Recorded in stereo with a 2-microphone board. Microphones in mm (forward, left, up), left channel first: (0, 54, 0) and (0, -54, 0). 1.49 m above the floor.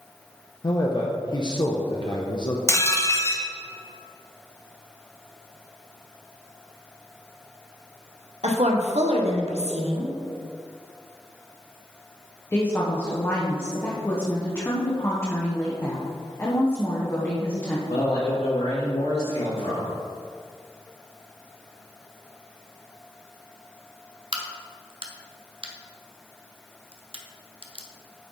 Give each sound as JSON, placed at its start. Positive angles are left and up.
{"t": 0.6, "sound": "a man speaking", "side_deg": 45, "distance_m": 0.8}
{"t": 2.7, "sound": "dishes clattering", "side_deg": 25, "distance_m": 0.6}
{"t": 8.4, "sound": "a woman speaking", "side_deg": -85, "distance_m": 1.1}
{"t": 12.5, "sound": "a woman speaking", "side_deg": 20, "distance_m": 1.0}
{"t": 17.9, "sound": "a man speaking", "side_deg": 85, "distance_m": 2.0}
{"t": 24.3, "sound": "a crack", "side_deg": -55, "distance_m": 0.7}